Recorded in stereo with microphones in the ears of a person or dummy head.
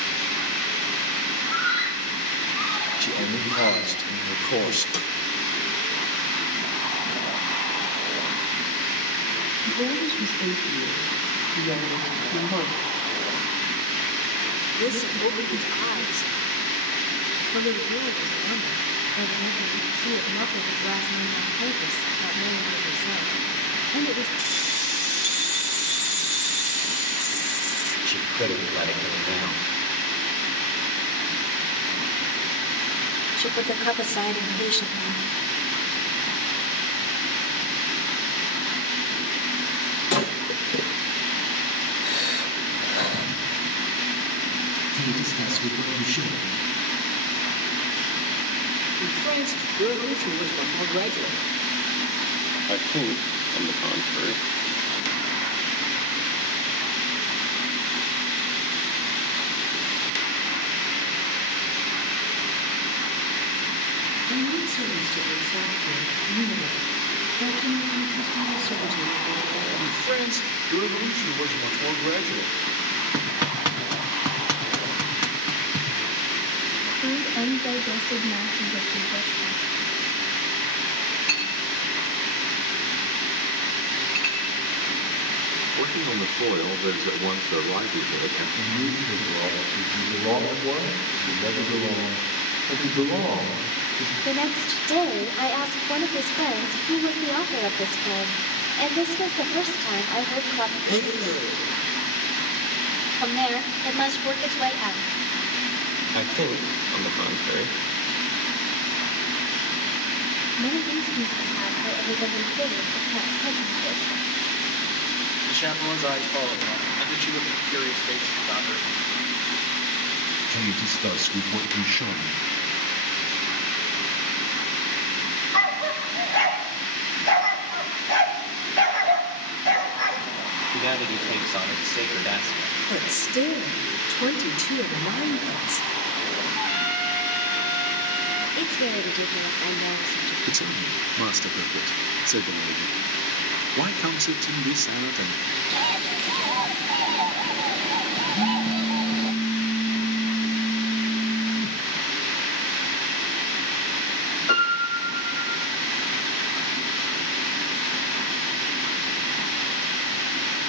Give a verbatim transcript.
She only paused in her course. The oldest was eight years, the youngest two months. Listen, open his eyes. The little girl was a woman, and maybe she had muffled his last name on purpose, not knowing it herself. And it was... She couldn't let it go down. She put the cup aside impatiently. Do you discuss with what you should? In France, the revolution was much more gradual. I think, on the contrary. When you solicited software, you know that came from Christina Servitude for the In France, the revolution was much more gradual. Heard undigested masses of suggestion. Working on the soil, there's at once a livelihood and you can belong. If you belong to one, you never belong. If you belong. The next day, I asked one of his friends who was the author of this poem, and this was the first time I heard Clark. From there, it must work its way out. I think, on the contrary. None of these pieces have, however, been recorded for perhaps catching fish. The chaplain's eyes followed that, and then she looked at the curious faces about her. Can you discuss with what you show me? Humanity takes on its sacred aspect. But still, twenty-two and ninepence. It's very ridiculous, I know, such a... But tell me, Master Herbert, said the lady, why comes it in this our day?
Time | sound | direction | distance
1.5 | a scream | 15° left (ahead or behind) | 10 m
3.0 | a man speaking | 55° left (ahead or behind) | 2.5 m
4.9 | a snare drum | 55° left (ahead or behind) | 0.6 m
9.7 | a woman speaking | 15° left (ahead or behind) | 5.5 m
14.7 | a woman speaking | 50° left (ahead or behind) | 2.5 m
17.5 | a woman speaking | 90° left | 1.0 m
24.4 | keys jangling | 35° left (ahead or behind) | 1.2 m
28.1 | a man speaking | 20° right (ahead or behind) | 6 m
33.4 | a woman speaking | 40° left (ahead or behind) | 1.7 m
40.1 | breathing | 60° left (ahead or behind) | 0.8 m
44.9 | a man speaking | 60° left (ahead or behind) | 6 m
49.0 | a man speaking | 30° right (ahead or behind) | 1.4 m
52.7 | a man speaking | 20° left (ahead or behind) | 0.9 m
64.3 | a woman speaking | 40° right (ahead or behind) | 8 m
69.8 | a man speaking | 45° right (ahead or behind) | 2 m
73.1 | hammering | 20° right (ahead or behind) | 1.4 m
77.0 | a woman speaking | 25° left (ahead or behind) | 4.5 m
81.3 | a clink | 5° left (ahead or behind) | 5.5 m
85.8 | a man speaking | 85° right | 0.8 m
88.5 | a man speaking | 5° right (ahead or behind) | 4.5 m
94.2 | a woman speaking | 20° left (ahead or behind) | 1.2 m
100.8 | a blender | 25° left (ahead or behind) | 2.0 m
103.2 | a woman speaking | centre (ahead or behind) | 1.4 m
106.1 | a man speaking | 45° right (ahead or behind) | 2 m
110.6 | a woman speaking | 15° left (ahead or behind) | 1.9 m
115.5 | a man speaking | 15° left (ahead or behind) | 1.5 m
120.5 | a man speaking | 45° right (ahead or behind) | 2.5 m
125.5 | a dog barking | 20° left (ahead or behind) | 5 m
130.7 | a man speaking | 20° right (ahead or behind) | 2 m
132.9 | a woman speaking | 60° left (ahead or behind) | 2.0 m
136.5 | a trumpet | 10° right (ahead or behind) | 4.5 m
138.6 | a woman speaking | 50° left (ahead or behind) | 1.0 m
140.5 | a man speaking | 80° right | 0.7 m
145.7 | a bird | 35° right (ahead or behind) | 0.5 m
148.3 | a phone buzzing | 60° left (ahead or behind) | 5.5 m
154.5 | a piano | 45° left (ahead or behind) | 5.5 m